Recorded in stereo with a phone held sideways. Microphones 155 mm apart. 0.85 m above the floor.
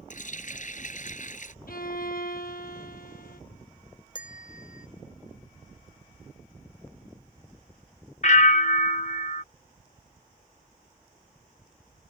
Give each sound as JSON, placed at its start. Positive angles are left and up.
{"t": 0.1, "sound": "a running tap", "side_deg": 55}
{"t": 1.7, "sound": "a violin", "side_deg": 70}
{"t": 4.2, "sound": "a bell", "side_deg": 55}
{"t": 8.2, "sound": "a bell", "side_deg": 50}